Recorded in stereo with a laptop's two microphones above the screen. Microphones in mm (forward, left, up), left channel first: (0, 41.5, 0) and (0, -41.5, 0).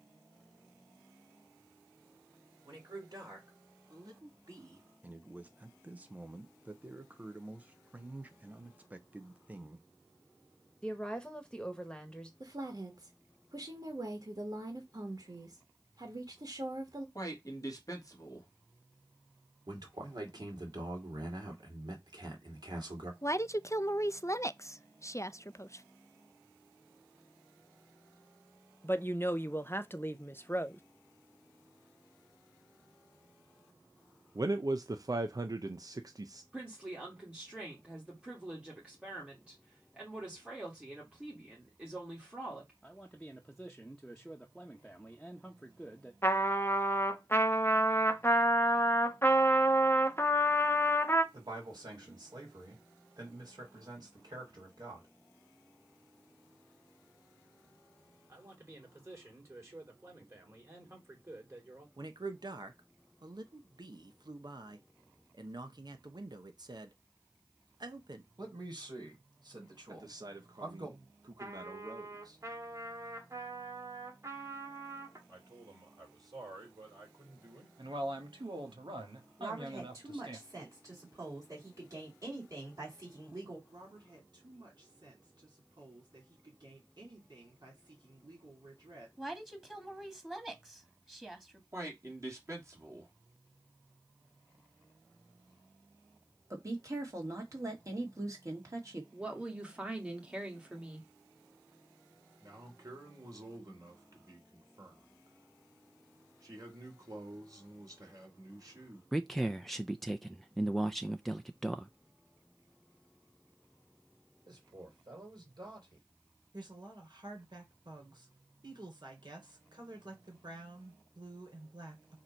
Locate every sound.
2.6 s a man speaking: 55° right (ahead or behind), 4 m; by 4.9 s 35° right (ahead or behind), 3 m
5.0 s a man speaking: 20° right (ahead or behind), 0.8 m
10.8 s a woman speaking: 10° left (ahead or behind), 1.4 m
12.4 s a woman speaking: 50° right (ahead or behind), 1.3 m
17.1 s a man speaking: 45° left (ahead or behind), 1.7 m
19.7 s a man speaking: 60° right (ahead or behind), 2.5 m
23.2 s a woman speaking: 40° left (ahead or behind), 0.5 m
28.8 s a woman speaking: 25° left (ahead or behind), 0.6 m
34.4 s a man speaking: 50° right (ahead or behind), 0.5 m
36.5 s a woman speaking: 10° right (ahead or behind), 1.6 m
42.8 s a man speaking: 10° left (ahead or behind), 1.1 m
46.2 s a trumpet: 30° left (ahead or behind), 0.9 m
51.3 s a man speaking: 55° right (ahead or behind), 3.5 m
58.3 s a man speaking: 35° right (ahead or behind), 3 m
62.0 s a man speaking: 60° right (ahead or behind), 0.9 m
68.4 s a man speaking: 60° right (ahead or behind), 3.5 m
69.9 s a man speaking: 55° right (ahead or behind), 1.2 m
71.4 s a trumpet: 40° right (ahead or behind), 1.3 m
75.3 s a man speaking: 45° right (ahead or behind), 4 m
77.8 s a man speaking: 80° right, 1.8 m
79.4 s a woman speaking: 40° right (ahead or behind), 4 m
83.7 s a woman speaking: 60° right (ahead or behind), 3 m
89.2 s a woman speaking: 5° right (ahead or behind), 2.0 m
91.7 s a man speaking: 35° right (ahead or behind), 3 m
96.5 s a woman speaking: 40° right (ahead or behind), 2.5 m
99.1 s a woman speaking: 15° right (ahead or behind), 1.5 m
102.4 s a man speaking: 45° right (ahead or behind), 3.5 m
109.1 s a man speaking: 5° left (ahead or behind), 0.5 m
114.5 s a man speaking: 60° right (ahead or behind), 4 m
116.5 s a woman speaking: 60° right (ahead or behind), 3.5 m